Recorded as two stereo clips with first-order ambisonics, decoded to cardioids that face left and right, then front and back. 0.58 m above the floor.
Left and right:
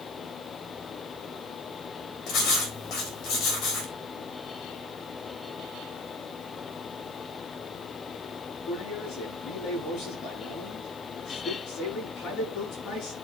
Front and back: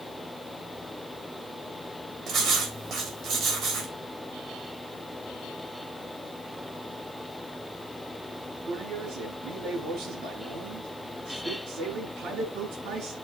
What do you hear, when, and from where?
2.3 s writing: 130° left, 3 m
8.7 s a man speaking: 140° left, 6.5 m